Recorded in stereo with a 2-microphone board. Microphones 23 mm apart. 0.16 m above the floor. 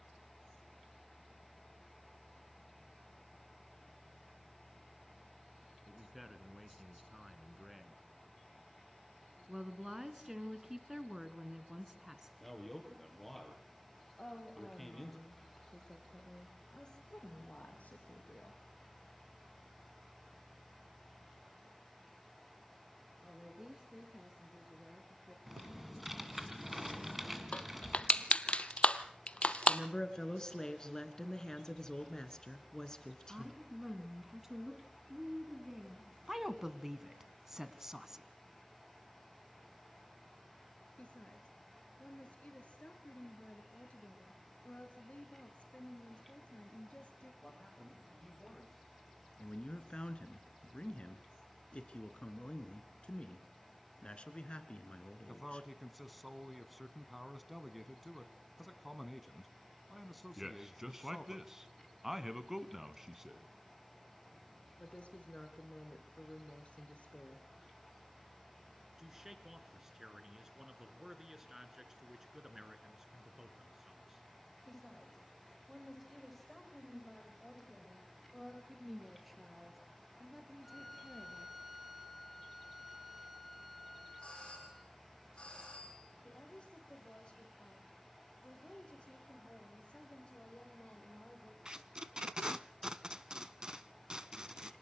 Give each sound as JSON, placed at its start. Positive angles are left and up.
{"t": 5.9, "sound": "a man speaking", "side_deg": -5, "distance_m": 1.3}
{"t": 9.5, "sound": "a woman speaking", "side_deg": -15, "distance_m": 1.5}
{"t": 12.4, "sound": "a man speaking", "side_deg": 10, "distance_m": 5.0}
{"t": 14.2, "sound": "a woman speaking", "side_deg": 30, "distance_m": 4.0}
{"t": 17.1, "sound": "a woman speaking", "side_deg": 70, "distance_m": 5.0}
{"t": 23.2, "sound": "a woman speaking", "side_deg": -20, "distance_m": 2.5}
{"t": 25.5, "sound": "typing on a keyboard", "side_deg": -10, "distance_m": 1.8}
{"t": 27.5, "sound": "crushing", "side_deg": 50, "distance_m": 0.8}
{"t": 29.7, "sound": "a woman speaking", "side_deg": 25, "distance_m": 1.9}
{"t": 33.3, "sound": "a woman speaking", "side_deg": -15, "distance_m": 1.8}
{"t": 36.3, "sound": "a woman speaking", "side_deg": -20, "distance_m": 1.0}
{"t": 41.0, "sound": "a woman speaking", "side_deg": 55, "distance_m": 3.0}
{"t": 47.4, "sound": "a man speaking", "side_deg": 5, "distance_m": 9.0}
{"t": 49.4, "sound": "a man speaking", "side_deg": 45, "distance_m": 1.8}
{"t": 55.3, "sound": "a man speaking", "side_deg": -5, "distance_m": 1.1}
{"t": 60.4, "sound": "a man speaking", "side_deg": -15, "distance_m": 1.2}
{"t": 64.8, "sound": "a woman speaking", "side_deg": 55, "distance_m": 3.0}
{"t": 69.0, "sound": "a man speaking", "side_deg": -15, "distance_m": 2.0}
{"t": 74.7, "sound": "a woman speaking", "side_deg": 5, "distance_m": 7.5}
{"t": 78.7, "sound": "a woman speaking", "side_deg": 0, "distance_m": 3.5}
{"t": 80.6, "sound": "a violin", "side_deg": 0, "distance_m": 1.4}
{"t": 84.2, "sound": "a doorbell", "side_deg": 45, "distance_m": 7.0}
{"t": 86.2, "sound": "a woman speaking", "side_deg": 40, "distance_m": 5.5}
{"t": 91.7, "sound": "tape being pulled", "side_deg": -30, "distance_m": 0.5}